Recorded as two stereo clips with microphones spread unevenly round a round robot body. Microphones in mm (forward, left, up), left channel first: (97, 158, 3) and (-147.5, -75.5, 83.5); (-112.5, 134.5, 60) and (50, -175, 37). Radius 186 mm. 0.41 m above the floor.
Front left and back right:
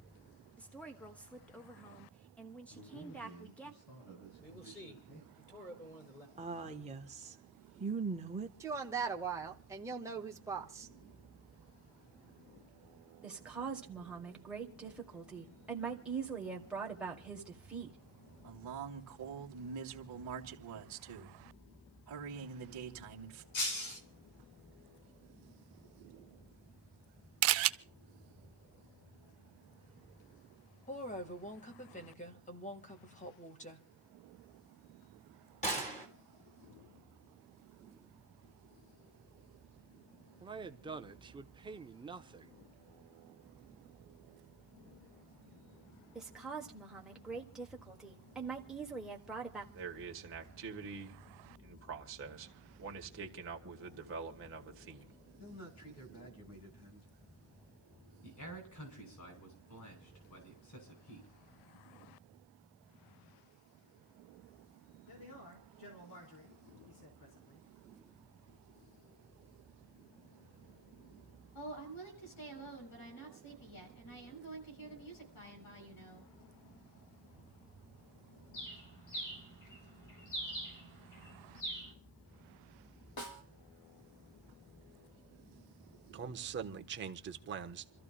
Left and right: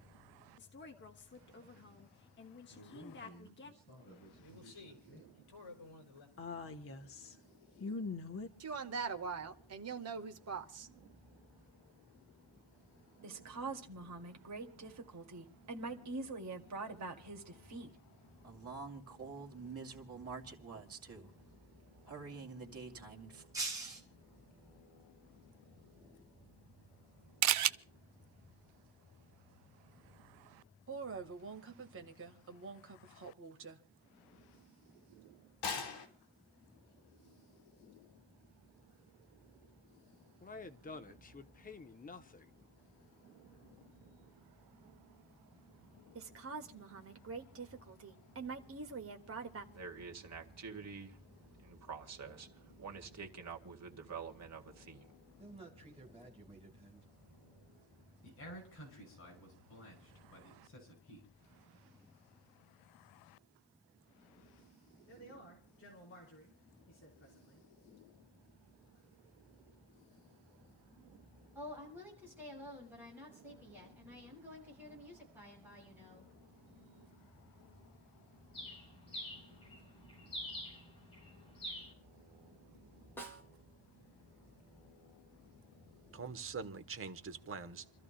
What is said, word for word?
The story girl slipped over home, and when she came back, we guessed. We will see. He tore open one of the left. Ah, yes. You know it. Chew on that a while, and you'll know who's boss. This caused Muhammad great difficulty, and might easily have brought about his defeat. A long, cold, miserable march it was, too. Hurrying in the daytime and... Pour over one cup of vinegar and one cup of hot water. When I had done it, she would pay me nothing. This caused Muhammad great difficulty, and might easily have brought about... There is an activity in process. One is taken up with the development of a theme. They'll not treat her bad, your mated hand. The arid countryside was blanched by the excessive heat. There they are, General Marjorie, he said presently. Oh, I'm willing to stay alone, but I'm not sleepy yet, and I am going to hear the music by and by, you know. Holmes suddenly changed his plans.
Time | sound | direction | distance
0.6 | a woman speaking | 100° left | 1.3 m
2.7 | a man speaking | 55° left | 10 m
4.4 | a man speaking | 100° left | 5 m
6.4 | a woman speaking | 150° left | 1.1 m
8.6 | a woman speaking | 45° right | 1.4 m
13.2 | a woman speaking | 40° right | 2 m
18.4 | a man speaking | 95° right | 2.5 m
23.5 | breaking glass | 20° left | 2.5 m
27.4 | a camera shutter | 85° right | 0.6 m
30.9 | a woman speaking | 15° right | 1.7 m
35.6 | a gunshot | 110° left | 3 m
40.4 | a man speaking | 135° left | 0.9 m
46.1 | a woman speaking | 35° right | 1.7 m
49.7 | a man speaking | 80° right | 2 m
55.4 | a man speaking | 10° left | 3.5 m
58.2 | a man speaking | 65° left | 5 m
65.1 | a man speaking | 60° left | 4.5 m
71.5 | a woman speaking | 20° left | 8.5 m
78.5 | a bird | 45° left | 5 m
83.2 | a snare drum | 35° left | 4.5 m
86.1 | a man speaking | 80° right | 1.1 m